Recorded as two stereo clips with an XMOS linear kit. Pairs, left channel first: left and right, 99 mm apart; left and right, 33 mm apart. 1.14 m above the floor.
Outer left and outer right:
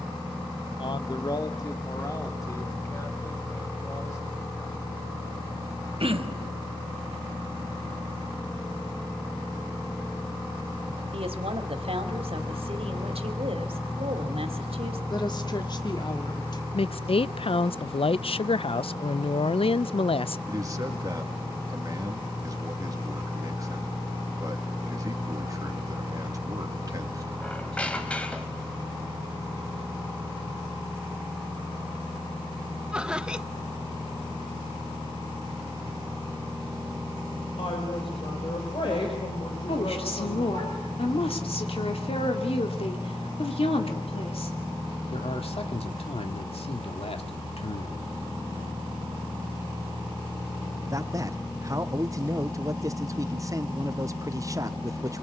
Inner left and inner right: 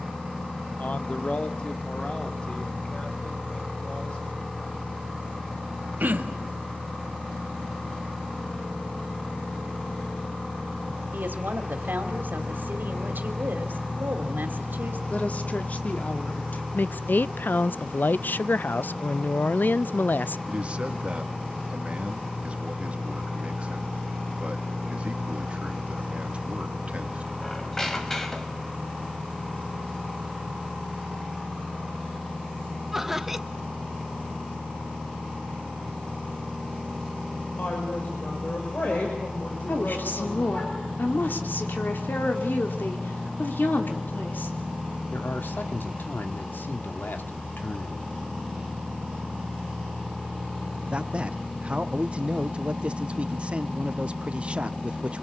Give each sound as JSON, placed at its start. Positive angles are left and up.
{"t": 0.8, "sound": "a man speaking", "side_deg": 55, "distance_m": 0.6}
{"t": 6.0, "sound": "throat clearing", "side_deg": -70, "distance_m": 1.1}
{"t": 11.1, "sound": "a woman speaking", "side_deg": -80, "distance_m": 2.5}
{"t": 15.1, "sound": "a woman speaking", "side_deg": 50, "distance_m": 2.5}
{"t": 16.7, "sound": "a woman speaking", "side_deg": 70, "distance_m": 0.5}
{"t": 20.5, "sound": "a man speaking", "side_deg": -35, "distance_m": 2.5}
{"t": 27.4, "sound": "a squeak", "side_deg": 10, "distance_m": 1.8}
{"t": 32.9, "sound": "laughter", "side_deg": -10, "distance_m": 0.9}
{"t": 37.6, "sound": "a woman speaking", "side_deg": 60, "distance_m": 5.0}
{"t": 39.7, "sound": "a woman speaking", "side_deg": 80, "distance_m": 3.0}
{"t": 45.1, "sound": "a man speaking", "side_deg": 85, "distance_m": 2.0}
{"t": 50.9, "sound": "a man speaking", "side_deg": -35, "distance_m": 0.8}